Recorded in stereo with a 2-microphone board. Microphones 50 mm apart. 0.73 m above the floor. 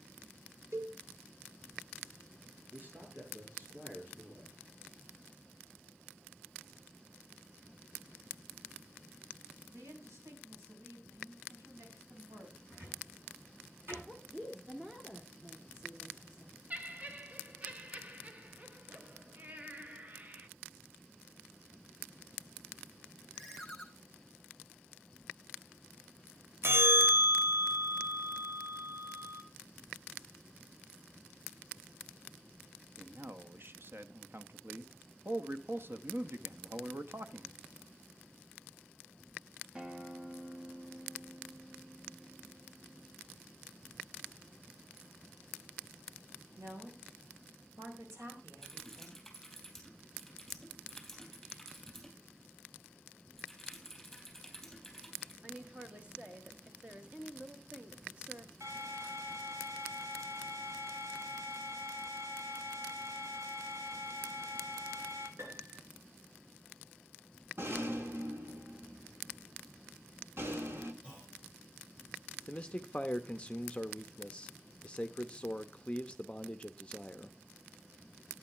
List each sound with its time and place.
0.7 s a cowbell: 75° right (ahead or behind), 1.9 m
2.7 s a man speaking: 45° right (ahead or behind), 9.5 m
9.7 s a man speaking: 70° right (ahead or behind), 4.5 m
12.7 s a cupboard door: 50° right (ahead or behind), 8 m
14.1 s a woman speaking: 20° right (ahead or behind), 1.7 m
16.7 s laughter: 30° right (ahead or behind), 1.0 m
23.3 s a ringtone: 5° right (ahead or behind), 3 m
26.6 s a bell: 55° right (ahead or behind), 0.8 m
33.0 s a man speaking: 50° right (ahead or behind), 0.7 m
39.8 s a guitar: 20° right (ahead or behind), 0.6 m
46.6 s a woman speaking: 75° right (ahead or behind), 4 m
48.6 s typing on a keyboard: 5° left (ahead or behind), 3.5 m
55.4 s a woman speaking: 25° right (ahead or behind), 1.0 m
58.6 s an alarm: 60° right (ahead or behind), 4 m
65.4 s a piano: 75° right (ahead or behind), 3 m
67.6 s a rattle: 55° right (ahead or behind), 1.6 m
71.0 s a clunk: 20° right (ahead or behind), 7.5 m
72.5 s a man speaking: 25° left (ahead or behind), 0.5 m